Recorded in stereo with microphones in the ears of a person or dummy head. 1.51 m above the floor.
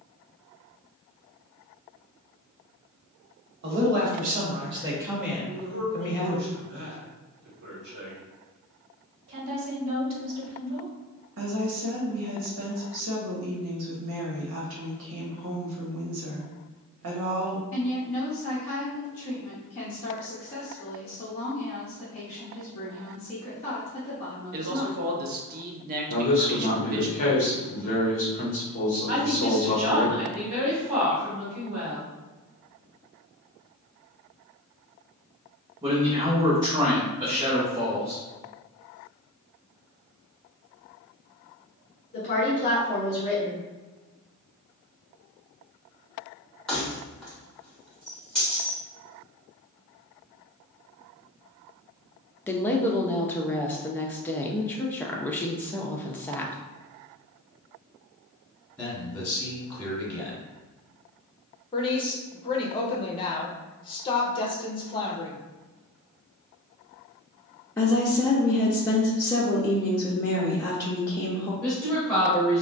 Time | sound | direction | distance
3.6 | a man speaking | 60° right (ahead or behind) | 1.1 m
5.4 | a man speaking | 45° right (ahead or behind) | 1.2 m
9.3 | a woman speaking | 60° right (ahead or behind) | 1.4 m
11.4 | a woman speaking | 60° right (ahead or behind) | 1.1 m
17.7 | a woman speaking | 40° left (ahead or behind) | 0.8 m
24.5 | a man speaking | 55° right (ahead or behind) | 0.9 m
26.1 | a man speaking | 45° left (ahead or behind) | 0.9 m
29.1 | a woman speaking | 20° right (ahead or behind) | 1.5 m
35.8 | a man speaking | 15° right (ahead or behind) | 0.8 m
42.1 | a woman speaking | 40° left (ahead or behind) | 1.9 m
46.7 | keys jangling | centre (ahead or behind) | 0.8 m
52.5 | a woman speaking | 5° left (ahead or behind) | 0.6 m
58.8 | a man speaking | 10° left (ahead or behind) | 1.3 m
61.7 | a woman speaking | 25° left (ahead or behind) | 0.7 m
67.8 | a woman speaking | 15° left (ahead or behind) | 0.7 m
71.6 | a woman speaking | 10° left (ahead or behind) | 1.9 m